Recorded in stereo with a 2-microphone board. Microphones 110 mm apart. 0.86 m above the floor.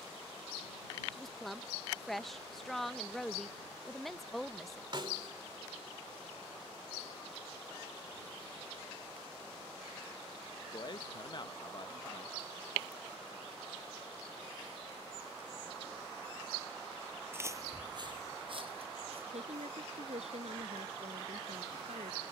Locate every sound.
1.1 s a woman speaking: centre (ahead or behind)
4.9 s a snare drum: 45° right (ahead or behind)
10.7 s a man speaking: 45° left (ahead or behind)
17.3 s footsteps: 25° right (ahead or behind); by 19.2 s 60° right (ahead or behind)
19.3 s a woman speaking: 80° right